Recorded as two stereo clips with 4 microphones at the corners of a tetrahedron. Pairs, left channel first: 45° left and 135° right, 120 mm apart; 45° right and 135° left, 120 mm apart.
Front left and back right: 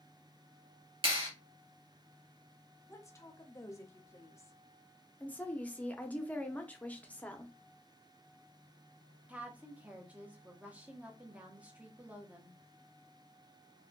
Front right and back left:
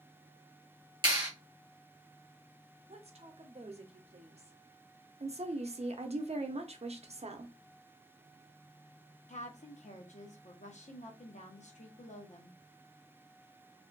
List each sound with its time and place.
1.0 s a clap: 175° right, 1.0 m
2.9 s a woman speaking: 110° left, 0.6 m
5.2 s a woman speaking: 120° left, 0.5 m
9.3 s a woman speaking: 55° right, 0.8 m